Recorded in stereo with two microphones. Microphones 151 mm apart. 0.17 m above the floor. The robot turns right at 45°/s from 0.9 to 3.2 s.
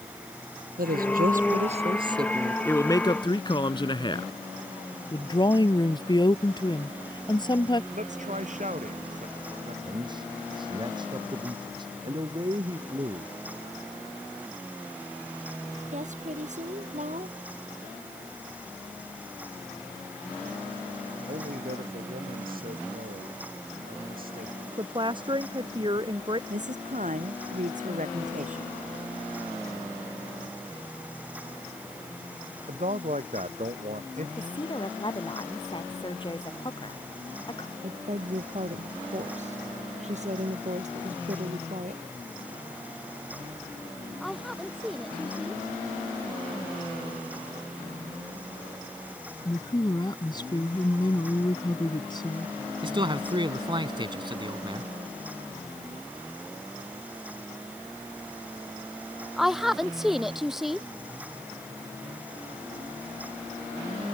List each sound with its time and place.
0.8 s a woman speaking: 85° right; by 2.5 s 10° right
2.6 s a man speaking: 15° left (ahead or behind); by 4.3 s 30° left (ahead or behind)
5.1 s a woman speaking: 30° left (ahead or behind)
7.9 s a man speaking: 55° right (ahead or behind)
9.8 s a man speaking: 30° right (ahead or behind)
15.9 s a woman speaking: 55° right (ahead or behind)
21.3 s a man speaking: 70° right (ahead or behind)
24.8 s a woman speaking: 30° right (ahead or behind)
26.5 s a woman speaking: 55° right (ahead or behind)
32.7 s a man speaking: 50° right (ahead or behind)
34.4 s a woman speaking: 35° left (ahead or behind)
37.8 s a woman speaking: 50° right (ahead or behind)
44.2 s a woman speaking: centre (ahead or behind)
49.5 s a woman speaking: 30° left (ahead or behind)
52.8 s a man speaking: 35° right (ahead or behind)
59.4 s a woman speaking: centre (ahead or behind)